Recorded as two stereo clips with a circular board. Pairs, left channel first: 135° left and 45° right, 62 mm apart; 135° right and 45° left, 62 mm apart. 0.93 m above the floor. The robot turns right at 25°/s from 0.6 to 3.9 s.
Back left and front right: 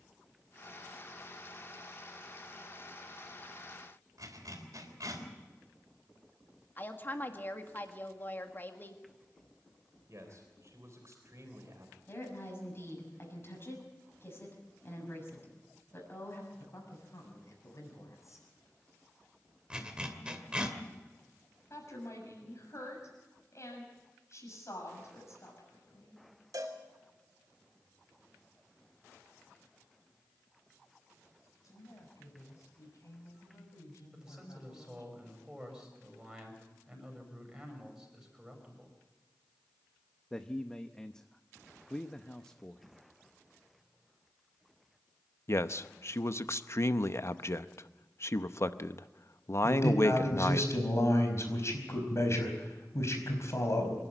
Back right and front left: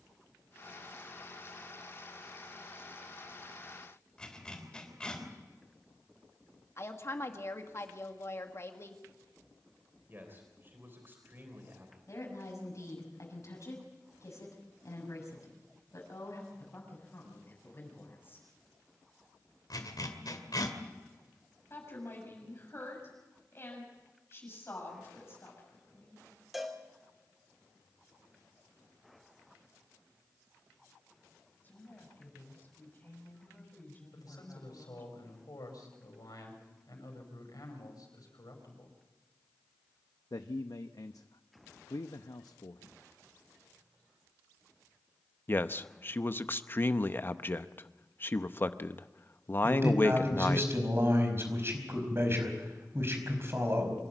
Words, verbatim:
I'll try, my dear, replied the old lawyer gravely. Yes, she was extremely happy. There it lies indeed. I can touch it, kiss it, and embrace it. But oh, how the bucket hung at the windlass. After my being hurt, and she sobbed, but stopped crying. The sensitive soul in the horse, the lion, and other brute animals is corruptible. That he may enter. Leave the house for him. Yes, she was extremely abject, she reflected, lying awake at night. There did not exist in lines which he could measure, which he could follow.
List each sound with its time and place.
4.2 s a zipper: 60° right, 3.5 m
6.8 s a woman speaking: 175° right, 1.9 m
10.1 s a man speaking: 10° right, 3.5 m
12.1 s a woman speaking: 175° right, 6.5 m
16.5 s a man speaking: 170° left, 8 m
19.7 s a zipper: 120° right, 2 m
21.7 s a woman speaking: 175° left, 7 m
26.5 s a cowbell: 45° right, 3 m
31.6 s a woman speaking: 165° left, 6 m
34.1 s a man speaking: 125° right, 6 m
40.3 s a man speaking: 145° right, 0.7 m
45.5 s a man speaking: 170° left, 0.8 m
49.6 s a man speaking: 95° left, 5 m